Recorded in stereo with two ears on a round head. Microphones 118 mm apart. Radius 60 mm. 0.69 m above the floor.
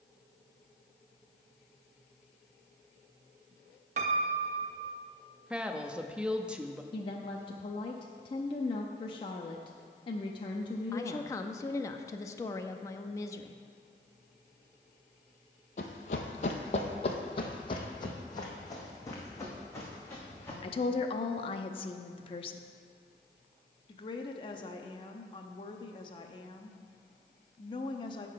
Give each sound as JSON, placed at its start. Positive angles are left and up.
{"t": 4.0, "sound": "a piano", "side_deg": -55, "distance_m": 0.7}
{"t": 5.5, "sound": "a woman speaking", "side_deg": -5, "distance_m": 0.5}
{"t": 6.9, "sound": "a woman speaking", "side_deg": 40, "distance_m": 0.6}
{"t": 10.9, "sound": "a woman speaking", "side_deg": 25, "distance_m": 0.5}
{"t": 15.8, "sound": "running footsteps", "side_deg": 60, "distance_m": 1.2}
{"t": 20.6, "sound": "a woman speaking", "side_deg": 40, "distance_m": 0.7}
{"t": 23.9, "sound": "a woman speaking", "side_deg": 35, "distance_m": 0.8}